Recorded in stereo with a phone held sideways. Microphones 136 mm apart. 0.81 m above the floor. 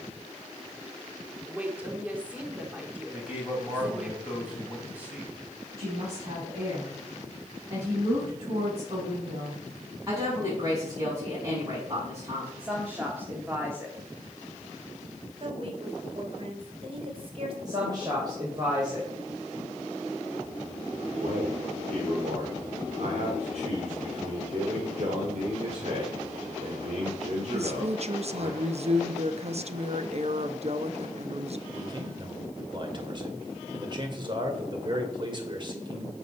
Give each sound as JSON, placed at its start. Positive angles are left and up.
{"t": 1.4, "sound": "a woman speaking", "side_deg": -10, "distance_m": 2.0}
{"t": 3.1, "sound": "a man speaking", "side_deg": -10, "distance_m": 4.5}
{"t": 5.8, "sound": "a woman speaking", "side_deg": -45, "distance_m": 5.0}
{"t": 10.1, "sound": "a woman speaking", "side_deg": -30, "distance_m": 6.0}
{"t": 12.6, "sound": "a woman speaking", "side_deg": -15, "distance_m": 2.0}
{"t": 15.4, "sound": "a woman speaking", "side_deg": -45, "distance_m": 3.5}
{"t": 17.6, "sound": "a woman speaking", "side_deg": -30, "distance_m": 3.5}
{"t": 21.2, "sound": "a man speaking", "side_deg": -55, "distance_m": 2.5}
{"t": 27.5, "sound": "a woman speaking", "side_deg": -50, "distance_m": 0.7}
{"t": 31.7, "sound": "a man speaking", "side_deg": -35, "distance_m": 2.5}